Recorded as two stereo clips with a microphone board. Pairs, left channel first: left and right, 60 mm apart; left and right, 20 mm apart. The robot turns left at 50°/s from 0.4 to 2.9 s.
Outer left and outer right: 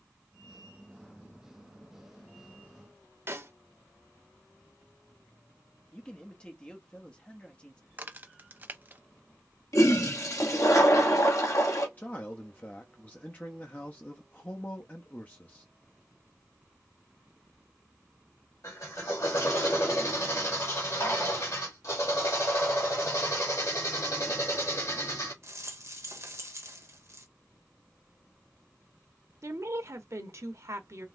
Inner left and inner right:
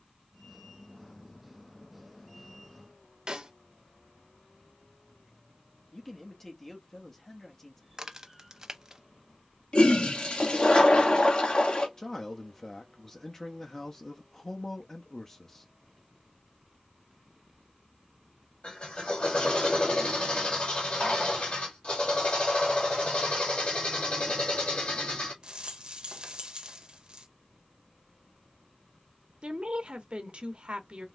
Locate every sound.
3.3 s a snare drum: 45° right (ahead or behind), 0.9 m
5.9 s a man speaking: 20° left (ahead or behind), 1.0 m
7.9 s a crack: 35° right (ahead or behind), 0.6 m
9.7 s a toilet flushing: 60° left (ahead or behind), 1.1 m
12.0 s a man speaking: 30° left (ahead or behind), 0.6 m
18.6 s a drill: 65° left (ahead or behind), 2 m
25.4 s a rattle: 50° right (ahead or behind), 0.8 m
29.4 s a woman speaking: 55° right (ahead or behind), 1.0 m